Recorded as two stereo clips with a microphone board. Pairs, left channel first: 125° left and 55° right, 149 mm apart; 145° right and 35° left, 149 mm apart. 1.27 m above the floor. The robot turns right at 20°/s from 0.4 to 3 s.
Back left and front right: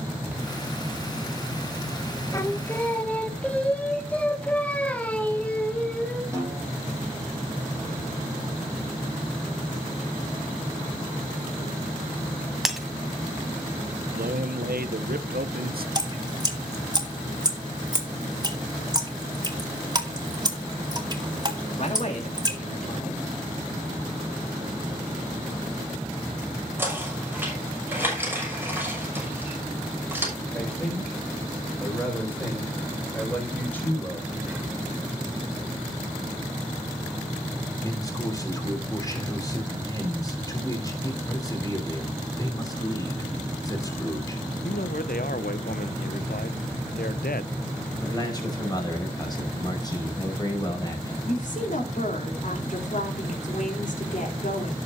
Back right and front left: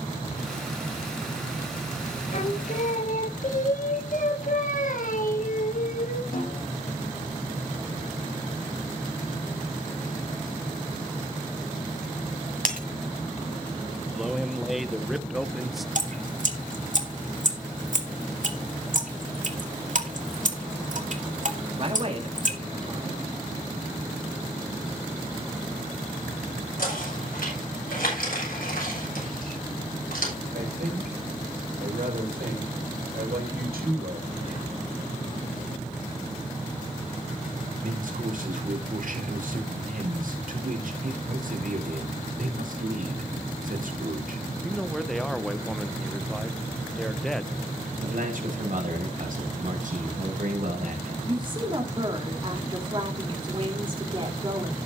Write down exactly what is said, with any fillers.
Bone lay the ripped open skin. Right away, it looks like I think, or rather think, I like you too well. These courses will foreshadow certain ends to which, if persevered in, they must lead, said Scrooge. Do you know where they are, white woman? He replied. They are dead. The Blanchard, her mother and cousin, Marquis, know very well that. You've seen that bird after flapping its wings to get going.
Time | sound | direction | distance
2.3 | singing | 170° right | 1.3 m
6.3 | a snare drum | 130° right | 8.5 m
12.7 | breaking glass | 145° right | 2 m
14.1 | a man speaking | 55° right | 0.8 m
15.9 | dripping | 5° left | 2.5 m
21.8 | a man speaking | 85° left | 2.5 m
26.8 | knocking | 130° right | 6 m
30.5 | a man speaking | 45° left | 6 m
34.3 | breathing | 130° right | 2.5 m
37.8 | a man speaking | 55° left | 4 m
44.6 | a man speaking | 125° left | 0.8 m
48.0 | a man speaking | 60° left | 5.5 m
51.2 | a woman speaking | 90° left | 3.5 m